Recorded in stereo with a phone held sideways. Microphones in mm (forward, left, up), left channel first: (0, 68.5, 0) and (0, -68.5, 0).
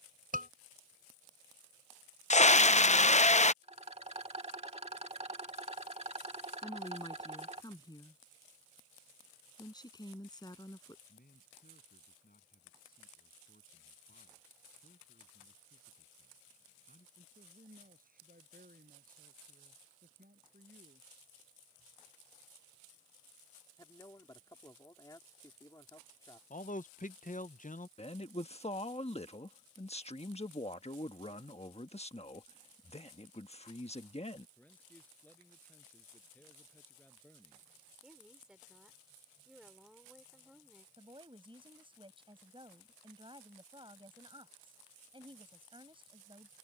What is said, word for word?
Emily, my dear, come here. Then she came and sat on a foot. Man's character does not have its seat or source in his body. Character is not a physical thing. And for whom else should I bury myself here, if not for you? Have no one but a couple of old aunts too feeble and help to chop. All those pigtailed gentlemen. Then it would thaw a little, and streams of water would run over the snow. Then it would freeze again. Kerensky is flooding the trenches with tales of Petrograd burning. Dear me, said Trot. You're a long way from home there. The boy was using the switch as a goad and driving the frog as an ox, and he was as earnest as though...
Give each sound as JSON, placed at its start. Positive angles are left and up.
{"t": 0.3, "sound": "a scream", "side_deg": -80}
{"t": 2.3, "sound": "a scream", "side_deg": 55}
{"t": 3.6, "sound": "a rattle", "side_deg": -45}
{"t": 6.6, "sound": "a woman speaking", "side_deg": 30}
{"t": 11.1, "sound": "a man speaking", "side_deg": 85}
{"t": 17.2, "sound": "a man speaking", "side_deg": -85}
{"t": 23.8, "sound": "a man speaking", "side_deg": 25}
{"t": 26.5, "sound": "a man speaking", "side_deg": 65}
{"t": 28.0, "sound": "a man speaking", "side_deg": 45}
{"t": 34.6, "sound": "a man speaking", "side_deg": 10}
{"t": 38.0, "sound": "a woman speaking", "side_deg": -5}
{"t": 41.0, "sound": "a woman speaking", "side_deg": -35}